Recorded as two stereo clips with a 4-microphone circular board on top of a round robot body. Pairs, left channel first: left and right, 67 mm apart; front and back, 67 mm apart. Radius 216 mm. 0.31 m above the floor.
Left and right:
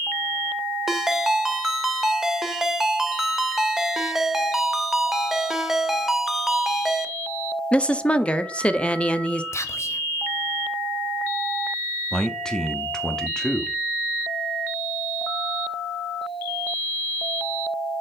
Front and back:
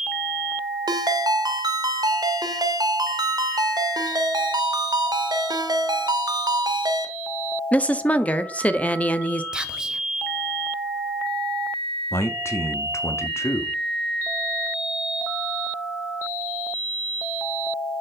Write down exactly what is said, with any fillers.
Missus Munger, said Annie uneasily. W. nineteen twenty-two.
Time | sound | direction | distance
0.9 | a ringtone | 175° right | 0.8 m
7.7 | a woman speaking | 40° left | 1.0 m
9.5 | whispering | 105° left | 1.2 m
12.1 | a man speaking | 15° left | 1.1 m